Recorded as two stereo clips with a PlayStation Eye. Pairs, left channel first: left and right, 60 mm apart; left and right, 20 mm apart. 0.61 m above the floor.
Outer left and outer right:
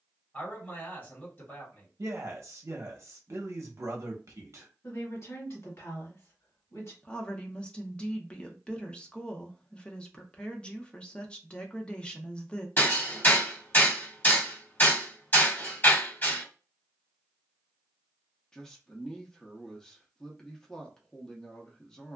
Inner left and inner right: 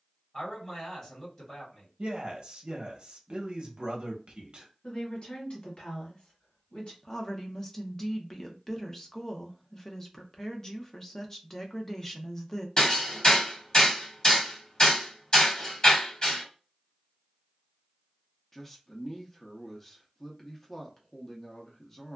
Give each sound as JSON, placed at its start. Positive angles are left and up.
{"t": 0.3, "sound": "a man speaking", "side_deg": 25, "distance_m": 1.7}
{"t": 2.0, "sound": "a man speaking", "side_deg": -55, "distance_m": 0.9}
{"t": 4.8, "sound": "a woman speaking", "side_deg": 50, "distance_m": 1.6}
{"t": 7.0, "sound": "a woman speaking", "side_deg": 15, "distance_m": 0.6}
{"t": 12.8, "sound": "hammering", "side_deg": 30, "distance_m": 1.6}
{"t": 18.5, "sound": "a man speaking", "side_deg": 10, "distance_m": 0.7}